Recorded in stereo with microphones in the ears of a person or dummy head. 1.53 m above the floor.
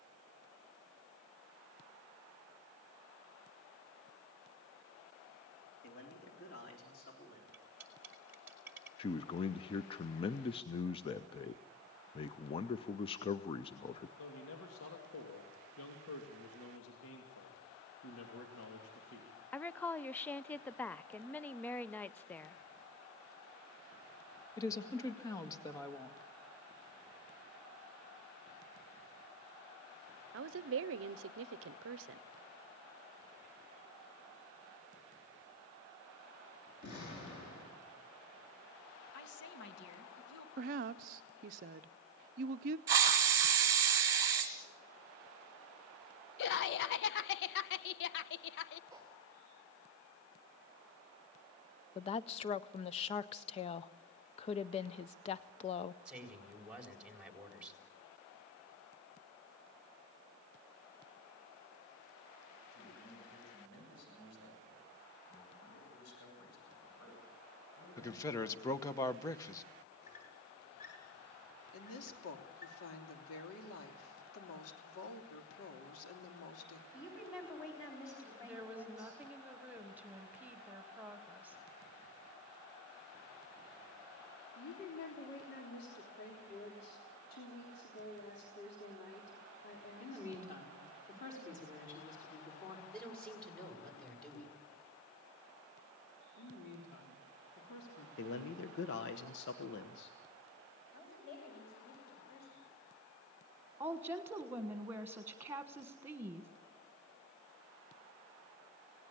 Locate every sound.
5.8 s a man speaking: 60° left (ahead or behind), 4 m; by 7.4 s 45° left (ahead or behind), 4.5 m
7.5 s cutlery clinking: 10° right (ahead or behind), 0.8 m
9.0 s a man speaking: 25° left (ahead or behind), 0.5 m
14.2 s a man speaking: 80° left, 2.5 m
19.5 s a woman speaking: 10° left (ahead or behind), 0.5 m
24.6 s a woman speaking: 20° left (ahead or behind), 1.8 m
30.3 s a woman speaking: 75° right (ahead or behind), 0.6 m
36.8 s an explosion: 50° left (ahead or behind), 9 m
39.1 s a woman speaking: 65° left (ahead or behind), 2.5 m
40.6 s a woman speaking: 45° right (ahead or behind), 0.5 m
42.9 s a hiss: 25° right (ahead or behind), 1.5 m
46.4 s laughter: 65° left (ahead or behind), 0.8 m
48.9 s a whoosh: 20° right (ahead or behind), 6 m
52.0 s a woman speaking: 35° left (ahead or behind), 0.6 m
56.0 s a man speaking: 10° right (ahead or behind), 4 m
62.7 s a man speaking: 85° left, 8.5 m
68.0 s a man speaking: 20° left (ahead or behind), 1.1 m
70.0 s a squeak: 40° left (ahead or behind), 8.5 m
71.7 s a woman speaking: 80° left, 3 m
76.9 s a woman speaking: 20° left (ahead or behind), 4.5 m
78.4 s a woman speaking: 10° right (ahead or behind), 1.3 m
84.5 s a woman speaking: 60° left (ahead or behind), 3 m
90.0 s a woman speaking: 35° left (ahead or behind), 4.5 m
92.9 s a man speaking: 5° left (ahead or behind), 7 m
96.4 s a woman speaking: 75° left (ahead or behind), 3.5 m
98.2 s a man speaking: 70° left (ahead or behind), 1.3 m
100.9 s a woman speaking: 50° left (ahead or behind), 7 m
103.8 s a woman speaking: 10° right (ahead or behind), 1.3 m